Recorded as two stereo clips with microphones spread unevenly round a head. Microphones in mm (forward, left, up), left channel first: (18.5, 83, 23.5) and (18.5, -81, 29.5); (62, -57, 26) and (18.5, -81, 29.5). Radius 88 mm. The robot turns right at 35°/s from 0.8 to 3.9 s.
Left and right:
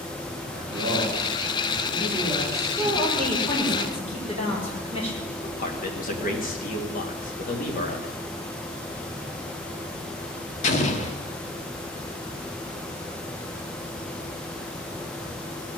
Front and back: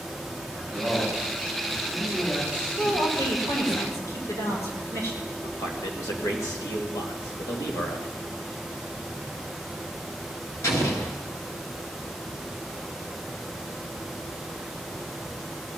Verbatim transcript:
Well, I'll pay you twenty cents and keep the balance for commission. Part of it was a great steel box with a lever on it.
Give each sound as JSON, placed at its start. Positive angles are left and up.
{"t": 0.5, "sound": "a man speaking", "azimuth_deg": -80, "distance_m": 9.0}
{"t": 2.8, "sound": "a woman speaking", "azimuth_deg": -5, "distance_m": 6.0}
{"t": 5.6, "sound": "a man speaking", "azimuth_deg": 50, "distance_m": 2.5}
{"t": 10.6, "sound": "an explosion", "azimuth_deg": 50, "distance_m": 1.3}